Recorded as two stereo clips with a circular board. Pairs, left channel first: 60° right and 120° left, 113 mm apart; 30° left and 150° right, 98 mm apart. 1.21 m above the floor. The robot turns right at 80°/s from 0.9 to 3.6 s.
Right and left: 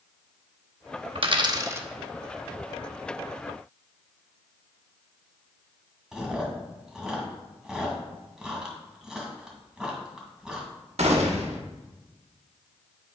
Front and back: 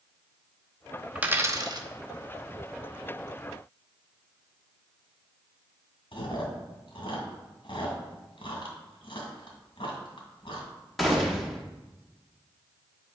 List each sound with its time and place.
1.1 s a dropped coin: 135° left, 0.8 m; by 1.9 s 170° right, 0.8 m
6.1 s chewing: 35° left, 2 m
11.0 s a gunshot: 120° left, 1.4 m